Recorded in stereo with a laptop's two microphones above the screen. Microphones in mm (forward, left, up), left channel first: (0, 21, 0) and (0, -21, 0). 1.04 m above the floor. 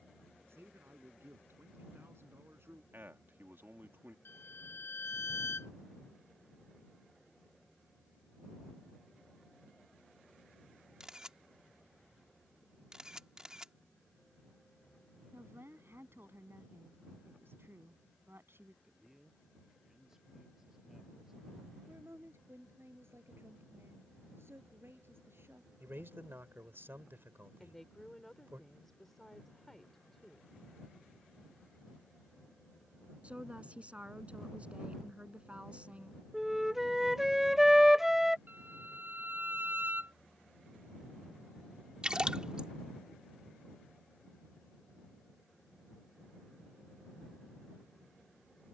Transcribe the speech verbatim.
Say that I will give twenty thousand dollars re- And he was only twenty... Sylvain had told her nothing, it was true, but she was... Camille, Anne screams as apples. For a moment, Gwynplaine was like a drunken man. So great is the shock. He raised the knocker with some difficulty. And they grew in other for... things besides height, too. So thus he sorrowed till it was day, and heard the fowls sing.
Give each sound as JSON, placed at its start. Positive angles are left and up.
{"t": 0.5, "sound": "a man speaking", "side_deg": -75}
{"t": 2.9, "sound": "a man speaking", "side_deg": -65}
{"t": 4.2, "sound": "a violin", "side_deg": 70}
{"t": 11.0, "sound": "a camera shutter", "side_deg": -20}
{"t": 15.3, "sound": "a woman speaking", "side_deg": -70}
{"t": 18.8, "sound": "a man speaking", "side_deg": -10}
{"t": 21.9, "sound": "a woman speaking", "side_deg": -75}
{"t": 25.8, "sound": "a man speaking", "side_deg": -75}
{"t": 27.6, "sound": "a woman speaking", "side_deg": 5}
{"t": 33.2, "sound": "a woman speaking", "side_deg": -25}
{"t": 36.3, "sound": "a flute", "side_deg": -5}
{"t": 38.5, "sound": "a violin", "side_deg": -50}
{"t": 42.0, "sound": "a splash", "side_deg": -20}